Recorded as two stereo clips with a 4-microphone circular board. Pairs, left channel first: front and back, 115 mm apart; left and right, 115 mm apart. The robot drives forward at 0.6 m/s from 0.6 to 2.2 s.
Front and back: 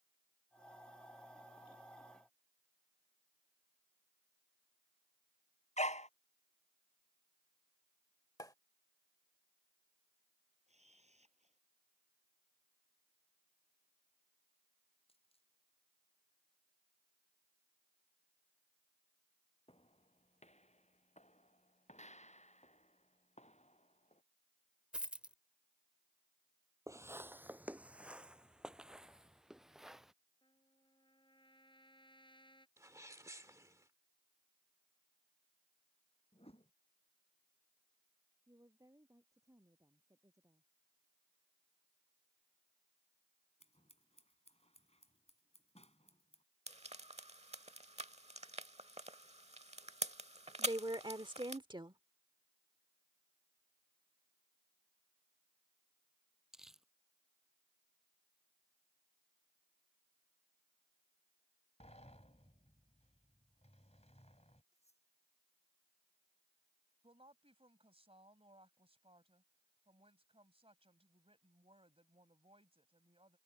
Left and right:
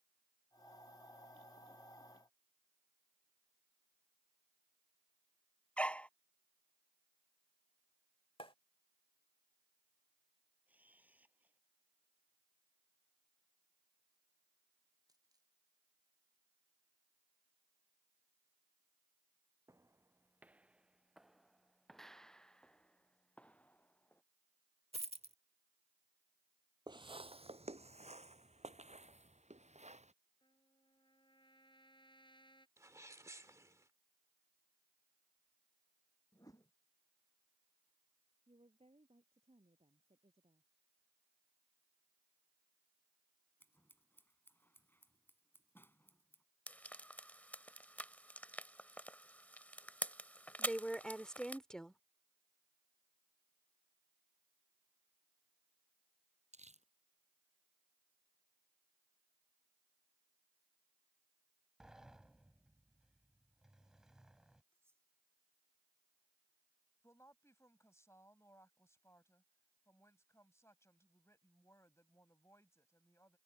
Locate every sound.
5.8 s a dog barking: 10° left
8.4 s a pop: 55° left
10.7 s a camera shutter: 165° right
15.1 s a dropped coin: 35° right
19.7 s footsteps: 25° right; by 24.2 s 15° left
24.9 s a dropped coin: 100° right
26.9 s footsteps: 125° right; by 30.1 s 95° right
30.4 s a trumpet: 45° left
32.8 s a sneeze: 135° right
36.3 s a whoosh: 30° left
38.5 s a woman speaking: 120° right
43.6 s scissors: 20° left
46.7 s frying: 165° left
50.6 s a woman speaking: 170° left
56.5 s crumpling: 95° right
61.8 s a sliding door: 5° right
64.7 s cutlery clinking: 20° right
67.0 s a woman speaking: 155° left